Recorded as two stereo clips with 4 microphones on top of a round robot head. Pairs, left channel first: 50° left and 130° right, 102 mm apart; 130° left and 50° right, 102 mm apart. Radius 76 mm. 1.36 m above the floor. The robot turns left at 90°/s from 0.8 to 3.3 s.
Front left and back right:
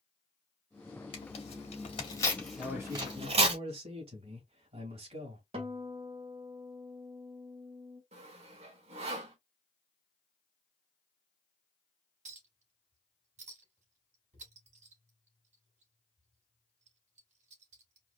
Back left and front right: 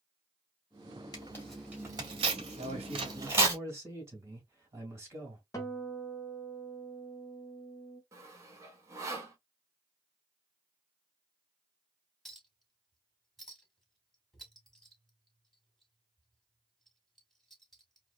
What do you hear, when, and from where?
1.1 s tearing paper: 80° left, 3 m; by 3.6 s 115° right, 3 m
2.6 s a man speaking: 45° right, 3 m; by 5.4 s 110° right, 3 m
5.5 s a guitar: 165° right, 1.8 m
8.1 s sawing: 110° right, 1.9 m
12.2 s a clink: 140° right, 3.5 m